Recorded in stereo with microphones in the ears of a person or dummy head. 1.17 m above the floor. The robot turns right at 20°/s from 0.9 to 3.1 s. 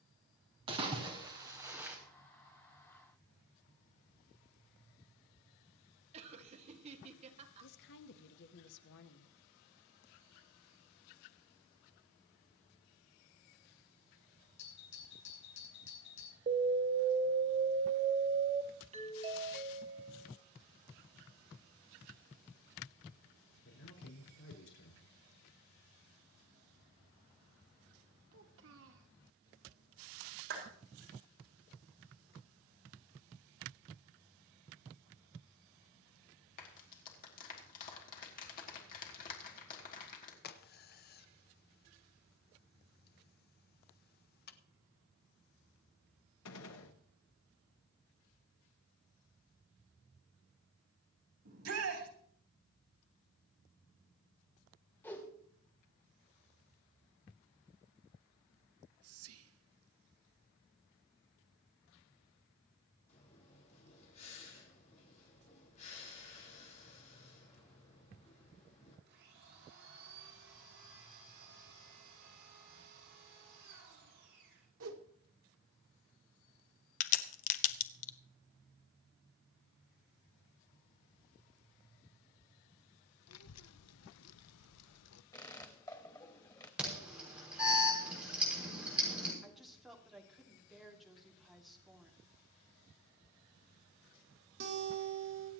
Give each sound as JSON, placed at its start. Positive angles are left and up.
{"t": 0.7, "sound": "a splash", "side_deg": -30, "distance_m": 2.0}
{"t": 6.1, "sound": "laughter", "side_deg": -35, "distance_m": 1.5}
{"t": 7.6, "sound": "a woman speaking", "side_deg": 60, "distance_m": 1.0}
{"t": 14.6, "sound": "a doorbell", "side_deg": 65, "distance_m": 8.5}
{"t": 16.5, "sound": "an alarm", "side_deg": -40, "distance_m": 0.9}
{"t": 18.9, "sound": "a doorbell", "side_deg": -30, "distance_m": 1.2}
{"t": 23.6, "sound": "a man speaking", "side_deg": 70, "distance_m": 5.0}
{"t": 28.3, "sound": "a child speaking", "side_deg": -65, "distance_m": 1.6}
{"t": 30.5, "sound": "a clap", "side_deg": -75, "distance_m": 4.5}
{"t": 36.6, "sound": "a clap", "side_deg": 45, "distance_m": 2.5}
{"t": 40.4, "sound": "a crack", "side_deg": 45, "distance_m": 0.8}
{"t": 46.5, "sound": "a gunshot", "side_deg": 75, "distance_m": 1.1}
{"t": 51.5, "sound": "a shout", "side_deg": -90, "distance_m": 3.0}
{"t": 55.0, "sound": "a whoosh", "side_deg": 10, "distance_m": 2.5}
{"t": 58.7, "sound": "whispering", "side_deg": -80, "distance_m": 0.8}
{"t": 63.1, "sound": "breathing", "side_deg": 40, "distance_m": 5.5}
{"t": 69.1, "sound": "a blender", "side_deg": -60, "distance_m": 6.5}
{"t": 74.8, "sound": "a whoosh", "side_deg": -70, "distance_m": 1.4}
{"t": 77.0, "sound": "a crack", "side_deg": 45, "distance_m": 0.9}
{"t": 83.3, "sound": "a child speaking", "side_deg": 80, "distance_m": 0.5}
{"t": 85.3, "sound": "a squeak", "side_deg": 20, "distance_m": 1.0}
{"t": 86.8, "sound": "an alarm", "side_deg": -5, "distance_m": 5.5}
{"t": 89.4, "sound": "a woman speaking", "side_deg": 0, "distance_m": 2.0}
{"t": 94.6, "sound": "a guitar", "side_deg": -65, "distance_m": 2.0}